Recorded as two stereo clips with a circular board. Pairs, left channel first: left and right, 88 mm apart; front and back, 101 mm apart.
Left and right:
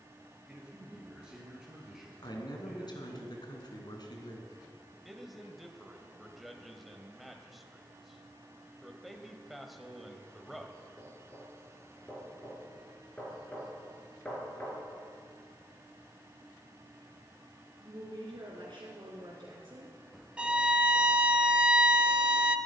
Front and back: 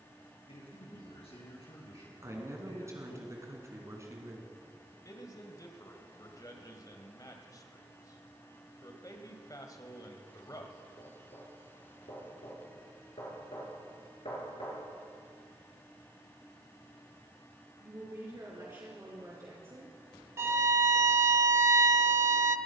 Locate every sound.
0.5 s a man speaking: 10° right, 5.5 m; by 3.2 s straight ahead, 7 m
2.2 s a man speaking: 120° left, 2.5 m
5.0 s a man speaking: straight ahead, 1.4 m
11.0 s knocking: 20° left, 4.5 m
17.8 s a woman speaking: 130° right, 3.5 m
20.4 s a violin: 155° right, 0.6 m